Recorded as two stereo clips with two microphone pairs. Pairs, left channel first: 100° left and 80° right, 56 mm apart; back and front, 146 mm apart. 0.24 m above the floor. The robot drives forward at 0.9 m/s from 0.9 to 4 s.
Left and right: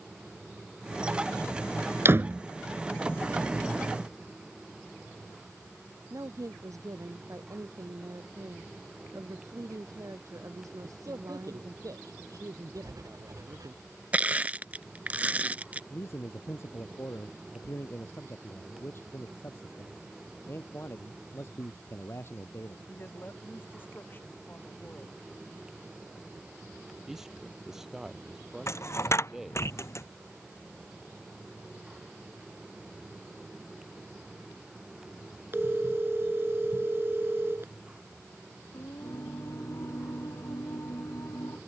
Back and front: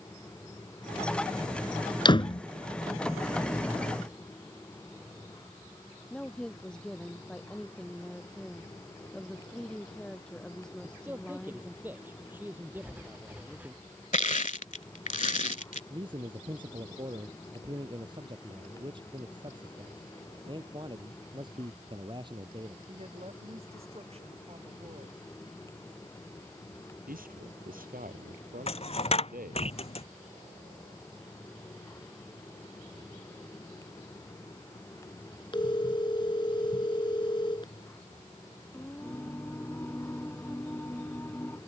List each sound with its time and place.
2.0 s a door slam: 120° right; by 2.4 s 130° right
6.1 s a woman speaking: 95° right
10.8 s a man speaking: 75° right
12.8 s writing: 75° right
14.1 s crushing: 145° right
15.9 s a man speaking: 60° left
22.9 s a woman speaking: 45° left
27.1 s a man speaking: 5° left
28.7 s a dropped coin: 135° left
35.5 s a phone ringing: 125° right
38.7 s singing: 105° left